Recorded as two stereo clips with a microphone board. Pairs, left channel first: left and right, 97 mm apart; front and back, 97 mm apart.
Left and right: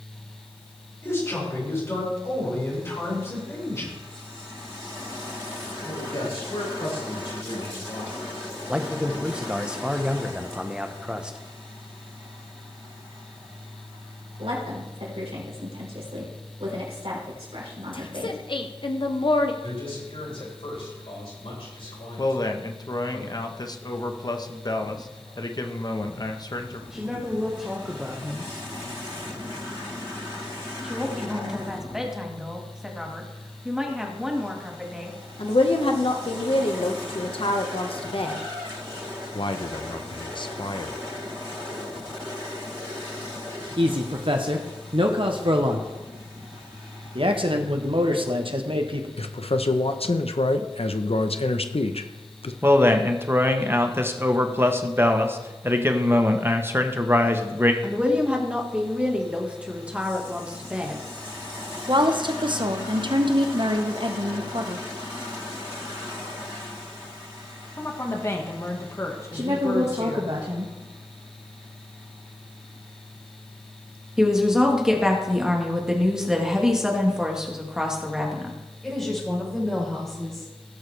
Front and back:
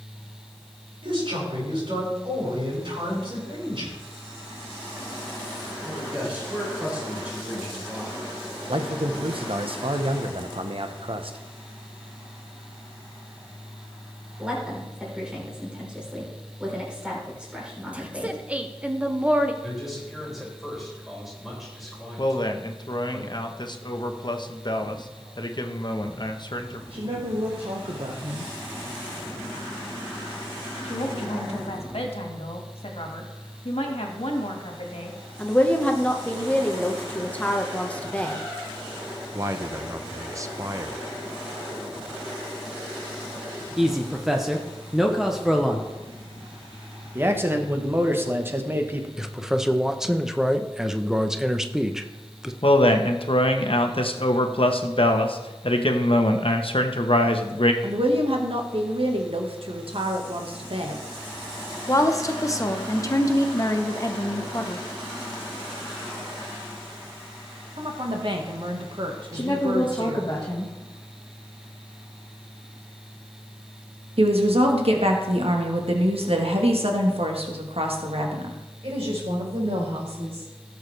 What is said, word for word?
His jumping is done only in times of danger. Yes, we're accustomed to drinking water. Light within Pellucidar is far younger than upon the outer crust. Let them, said Grushenka sententiously, with an ecstatic expression on her face. It's at eight in the morning. Their disappearance at first caused much disquiet. Well then, in throwing out this overplus of ballast, at a given moment, I am certain to... She never will talk about him. She won't be home until past bedtime, though, said Robert. We might have one more carpet day. And William had not been really loath to retire at once to bed. Why did I not be inspired? Easy, Professor. No cause for alarm. The accident with the motor sledge has made people... If Professor Watson is right as regards inner speech. Well then, in throwing out this overplus of ballast, at a given moment, I am certain to rise at the great... And William had not been really loath to retire at once to bed. Wallace took the sword and turned to meet Murray with Edwin and Clubby. Come up on the bank and learn to perch. She never will talk about him. He was resolved to get back to the army with the news that a heavy southern force was across the Ravenna. It is just one of the mill houses.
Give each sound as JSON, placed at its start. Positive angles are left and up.
{"t": 1.0, "sound": "a man speaking", "azimuth_deg": 150, "distance_m": 5.0}
{"t": 5.8, "sound": "a man speaking", "azimuth_deg": 105, "distance_m": 5.5}
{"t": 8.7, "sound": "a man speaking", "azimuth_deg": -170, "distance_m": 1.0}
{"t": 14.4, "sound": "a woman speaking", "azimuth_deg": -100, "distance_m": 3.5}
{"t": 17.9, "sound": "a woman speaking", "azimuth_deg": 105, "distance_m": 0.7}
{"t": 19.6, "sound": "a man speaking", "azimuth_deg": 90, "distance_m": 5.5}
{"t": 22.2, "sound": "a man speaking", "azimuth_deg": 40, "distance_m": 0.9}
{"t": 26.9, "sound": "a woman speaking", "azimuth_deg": -175, "distance_m": 1.3}
{"t": 30.8, "sound": "a woman speaking", "azimuth_deg": -5, "distance_m": 1.8}
{"t": 35.4, "sound": "a woman speaking", "azimuth_deg": 75, "distance_m": 1.2}
{"t": 39.3, "sound": "a man speaking", "azimuth_deg": 120, "distance_m": 0.8}
{"t": 43.8, "sound": "a man speaking", "azimuth_deg": -95, "distance_m": 0.8}
{"t": 47.1, "sound": "a man speaking", "azimuth_deg": -115, "distance_m": 1.1}
{"t": 49.2, "sound": "a man speaking", "azimuth_deg": 95, "distance_m": 0.7}
{"t": 52.6, "sound": "a man speaking", "azimuth_deg": -25, "distance_m": 1.0}
{"t": 57.8, "sound": "a woman speaking", "azimuth_deg": -170, "distance_m": 1.5}
{"t": 61.9, "sound": "a woman speaking", "azimuth_deg": -55, "distance_m": 0.9}
{"t": 67.8, "sound": "a woman speaking", "azimuth_deg": 150, "distance_m": 1.5}
{"t": 69.3, "sound": "a woman speaking", "azimuth_deg": -50, "distance_m": 1.6}
{"t": 74.2, "sound": "a woman speaking", "azimuth_deg": -175, "distance_m": 1.3}
{"t": 78.8, "sound": "a woman speaking", "azimuth_deg": 175, "distance_m": 4.0}